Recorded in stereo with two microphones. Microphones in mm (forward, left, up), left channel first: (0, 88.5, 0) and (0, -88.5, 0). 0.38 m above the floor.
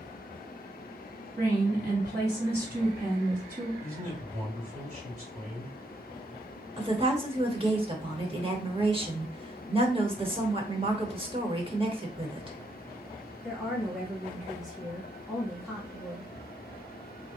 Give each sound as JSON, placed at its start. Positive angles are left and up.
{"t": 1.4, "sound": "a woman speaking", "side_deg": -60, "distance_m": 2.0}
{"t": 3.8, "sound": "a man speaking", "side_deg": -50, "distance_m": 2.0}
{"t": 6.8, "sound": "a woman speaking", "side_deg": -30, "distance_m": 0.8}
{"t": 13.4, "sound": "a woman speaking", "side_deg": 0, "distance_m": 1.5}